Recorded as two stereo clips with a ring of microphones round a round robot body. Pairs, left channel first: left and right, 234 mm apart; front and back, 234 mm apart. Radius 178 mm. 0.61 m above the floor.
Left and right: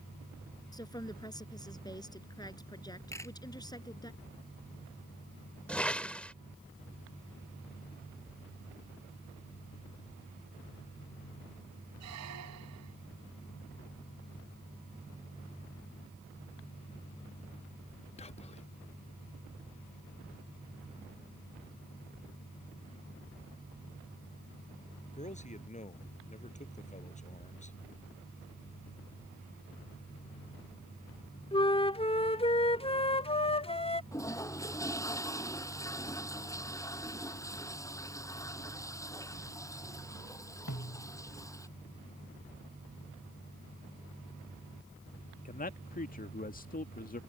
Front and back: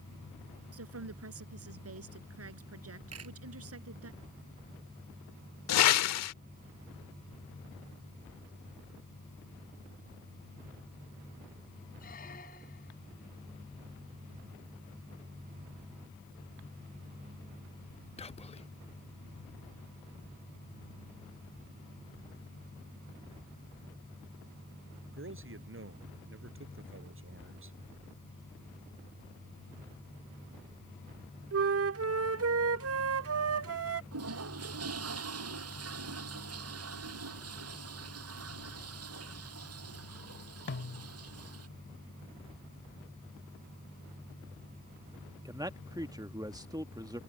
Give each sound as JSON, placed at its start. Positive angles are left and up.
{"t": 0.7, "sound": "a woman speaking", "azimuth_deg": 165}
{"t": 3.1, "sound": "a camera shutter", "azimuth_deg": 170}
{"t": 5.7, "sound": "a whoosh", "azimuth_deg": 5}
{"t": 12.0, "sound": "a squeak", "azimuth_deg": -65}
{"t": 18.2, "sound": "whispering", "azimuth_deg": 50}
{"t": 25.1, "sound": "a man speaking", "azimuth_deg": 150}
{"t": 31.5, "sound": "a flute", "azimuth_deg": 160}
{"t": 34.1, "sound": "a toilet flushing", "azimuth_deg": 165}
{"t": 40.7, "sound": "a snare drum", "azimuth_deg": 40}
{"t": 45.5, "sound": "a man speaking", "azimuth_deg": 115}